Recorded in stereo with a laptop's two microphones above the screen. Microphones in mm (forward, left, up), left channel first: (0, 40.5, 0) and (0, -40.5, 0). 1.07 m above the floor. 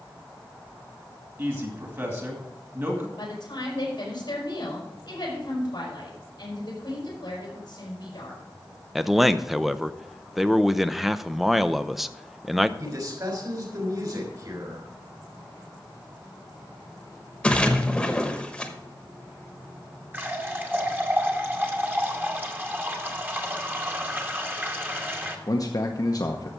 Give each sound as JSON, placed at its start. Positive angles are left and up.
{"t": 1.4, "sound": "a man speaking", "side_deg": -35, "distance_m": 2.0}
{"t": 3.2, "sound": "a woman speaking", "side_deg": 50, "distance_m": 5.5}
{"t": 8.9, "sound": "a man speaking", "side_deg": -5, "distance_m": 0.6}
{"t": 12.8, "sound": "a man speaking", "side_deg": -50, "distance_m": 3.5}
{"t": 17.4, "sound": "a splash", "side_deg": 10, "distance_m": 0.9}
{"t": 20.1, "sound": "a running tap", "side_deg": -25, "distance_m": 1.1}
{"t": 25.5, "sound": "a man speaking", "side_deg": 45, "distance_m": 0.9}